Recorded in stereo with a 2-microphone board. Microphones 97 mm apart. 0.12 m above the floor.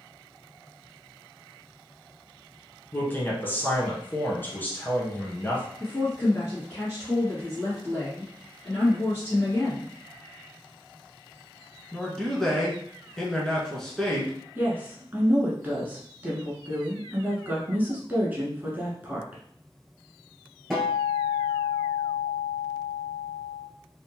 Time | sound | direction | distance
2.9 | a man speaking | 20° left (ahead or behind) | 1.1 m
5.8 | a woman speaking | 30° left (ahead or behind) | 2 m
11.9 | a man speaking | 5° left (ahead or behind) | 1.1 m
14.6 | a woman speaking | 20° right (ahead or behind) | 1.1 m
20.7 | a guitar | centre (ahead or behind) | 1.7 m